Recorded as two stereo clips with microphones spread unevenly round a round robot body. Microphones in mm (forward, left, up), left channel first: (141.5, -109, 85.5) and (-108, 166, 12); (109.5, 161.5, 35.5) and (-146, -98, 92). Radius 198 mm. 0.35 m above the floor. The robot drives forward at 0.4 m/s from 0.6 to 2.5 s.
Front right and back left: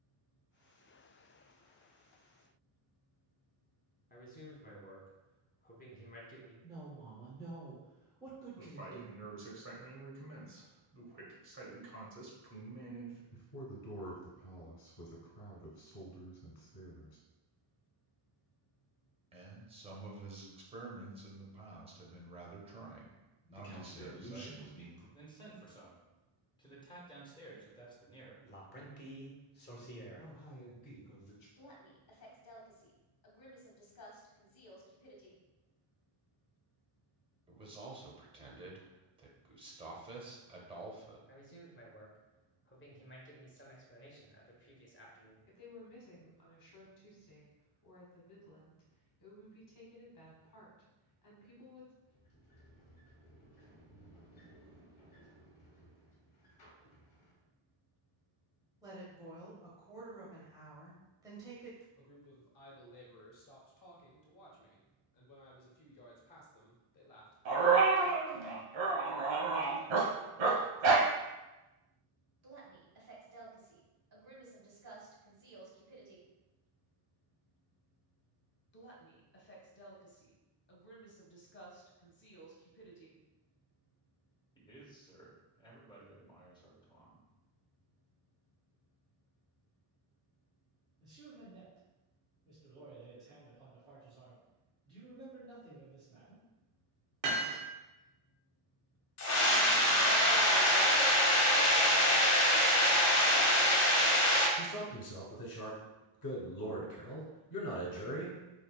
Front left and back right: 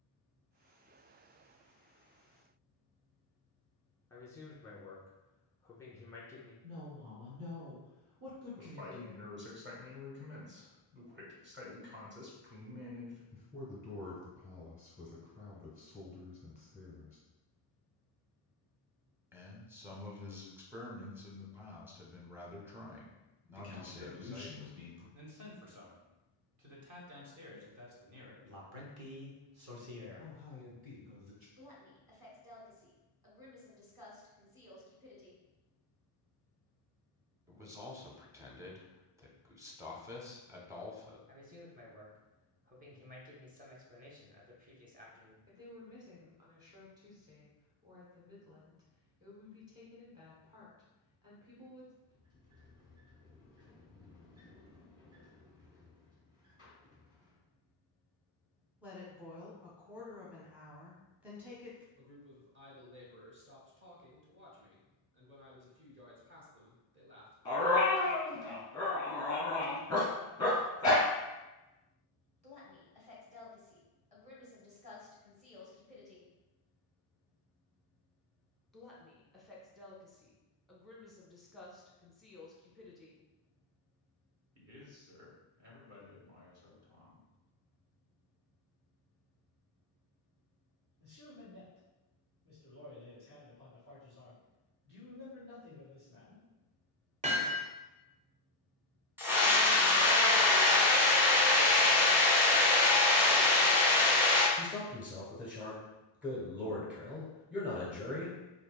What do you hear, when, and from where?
4.1 s a man speaking: 10° left, 0.8 m
6.6 s a woman speaking: 170° right, 1.1 m
8.6 s a man speaking: 165° left, 1.3 m
13.3 s a man speaking: 45° right, 1.5 m
19.3 s a man speaking: 130° left, 0.9 m
23.6 s a man speaking: 80° right, 1.7 m
25.1 s a man speaking: 135° right, 1.1 m
28.4 s a man speaking: 110° right, 0.9 m
30.2 s a man speaking: 85° right, 1.1 m
31.6 s a woman speaking: 50° right, 1.1 m
37.5 s a man speaking: 135° left, 0.8 m
41.3 s a man speaking: 80° right, 0.9 m
45.5 s a woman speaking: 50° right, 1.4 m
52.0 s a sliding door: 50° right, 1.1 m
58.8 s a woman speaking: 120° left, 0.8 m
62.0 s a man speaking: 80° right, 1.2 m
67.5 s a dog barking: 125° left, 1.3 m
72.4 s a woman speaking: 150° left, 1.9 m
78.7 s a woman speaking: 15° right, 0.8 m
84.5 s a man speaking: 135° right, 1.3 m
91.0 s a man speaking: 160° right, 1.9 m
97.2 s hammering: 150° left, 0.7 m
99.2 s a scream: 40° right, 0.9 m
104.6 s a man speaking: 40° right, 1.5 m